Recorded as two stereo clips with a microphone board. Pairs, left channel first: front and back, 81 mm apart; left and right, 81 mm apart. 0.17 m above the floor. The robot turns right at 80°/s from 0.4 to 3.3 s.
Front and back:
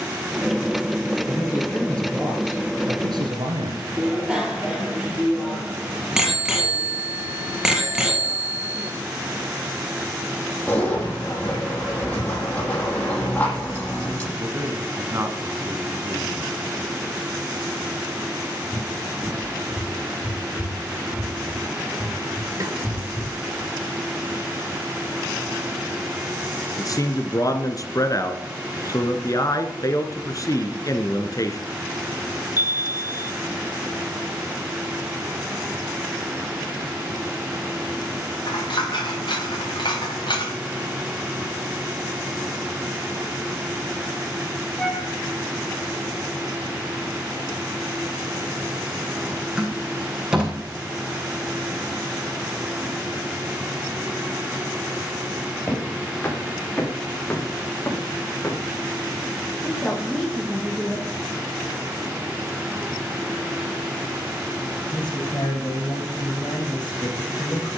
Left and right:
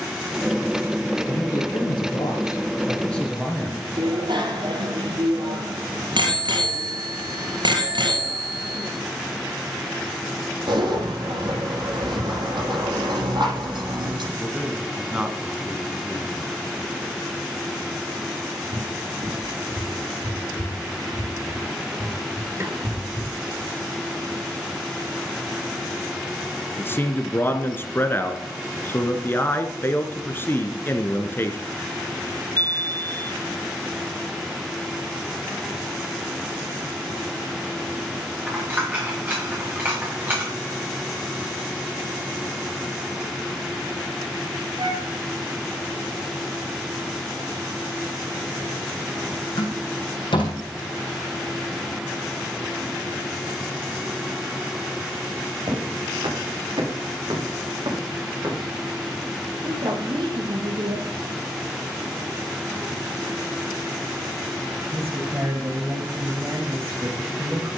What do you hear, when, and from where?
1.3 s a man speaking: 15° left, 3.5 m; by 3.8 s straight behind, 3.5 m
4.0 s a bicycle bell: 100° right, 3.5 m
10.7 s a zipper: 70° right, 7 m
14.4 s a man speaking: 155° right, 2 m
18.7 s a cupboard door: 70° right, 9.5 m
22.6 s a snare drum: 145° right, 2 m
26.8 s a man speaking: 30° left, 2 m
32.6 s a chime: 30° left, 1.7 m
38.5 s a dropped coin: 20° right, 6 m
44.8 s a flute: 80° right, 2.5 m
49.6 s a door slam: 100° left, 6 m
55.7 s footsteps: 70° right, 8 m; by 58.6 s 55° right, 8 m
59.6 s a woman speaking: 75° right, 5.5 m
64.9 s a woman speaking: 30° right, 9.5 m